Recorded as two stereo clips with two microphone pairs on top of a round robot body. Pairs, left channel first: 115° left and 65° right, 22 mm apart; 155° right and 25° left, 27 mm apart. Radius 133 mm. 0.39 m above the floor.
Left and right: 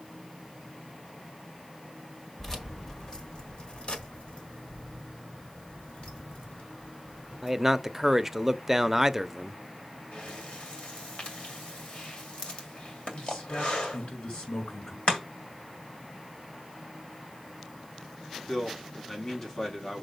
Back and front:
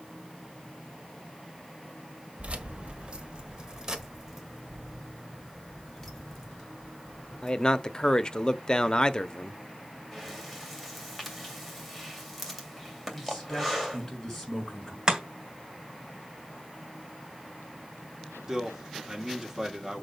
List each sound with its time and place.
2.4 s keys jangling: 45° left, 1.6 m; by 7.5 s 140° left, 3.5 m
7.4 s a man speaking: 115° right, 0.8 m
10.1 s breathing: 120° left, 2.5 m
13.1 s a man speaking: 130° left, 5.5 m
15.1 s chopping: 85° left, 3 m
18.5 s a man speaking: 80° left, 1.8 m